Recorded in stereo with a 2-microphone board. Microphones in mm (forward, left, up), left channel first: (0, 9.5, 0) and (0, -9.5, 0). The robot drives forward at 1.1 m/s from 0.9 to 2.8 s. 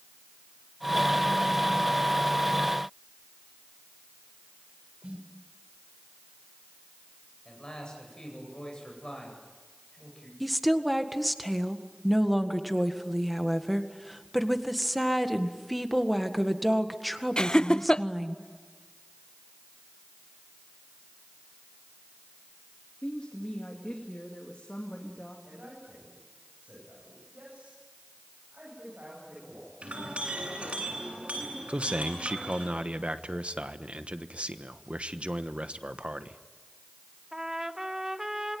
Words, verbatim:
At last a feeble voice replied, He still wagged his tail, no longer joyfully, however, but with the sad and feeble wag of a dog troubled in his mind. Seems to me I did hear there was somebody down there. And I think, said Duckweed, yes, I think I'll take a walk. So saying, she called Nadia back to her side and entered the casino, where she joined the rest of our party.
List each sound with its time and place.
5.0 s a snare drum: 60° right (ahead or behind), 7.5 m
7.5 s a man speaking: 40° left (ahead or behind), 9 m
10.4 s a woman speaking: 5° right (ahead or behind), 1.7 m
17.4 s laughter: 45° left (ahead or behind), 0.6 m
23.0 s a woman speaking: 70° left (ahead or behind), 2.5 m
25.4 s a man speaking: 70° right (ahead or behind), 9.5 m
29.8 s a clink: 85° right, 8.5 m
31.7 s a man speaking: 70° right (ahead or behind), 1.2 m
37.3 s a trumpet: 25° right (ahead or behind), 1.0 m